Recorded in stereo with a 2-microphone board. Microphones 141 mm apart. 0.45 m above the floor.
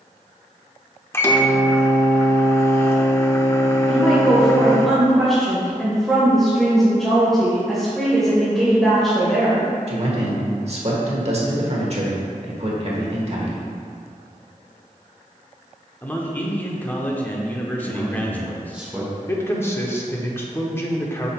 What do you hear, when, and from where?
1.1 s a microwave: 20° left (ahead or behind), 0.5 m
3.9 s a woman speaking: centre (ahead or behind), 1.9 m
9.9 s a man speaking: 45° right (ahead or behind), 1.3 m
16.0 s a man speaking: 10° left (ahead or behind), 0.8 m
17.8 s a man speaking: 5° right (ahead or behind), 1.4 m
19.3 s a man speaking: 20° left (ahead or behind), 0.7 m